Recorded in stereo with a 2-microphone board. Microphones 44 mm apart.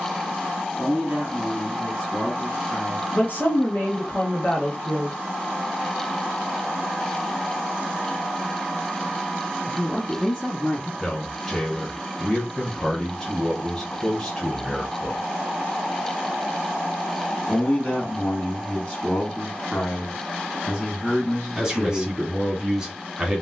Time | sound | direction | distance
0.8 | a man speaking | 20° left (ahead or behind) | 1.8 m
3.1 | a woman speaking | 40° left (ahead or behind) | 1.5 m
9.7 | a man speaking | 25° left (ahead or behind) | 1.4 m
11.0 | a man speaking | 10° left (ahead or behind) | 1.4 m
17.5 | a man speaking | 20° left (ahead or behind) | 1.8 m
21.6 | a man speaking | 15° right (ahead or behind) | 1.6 m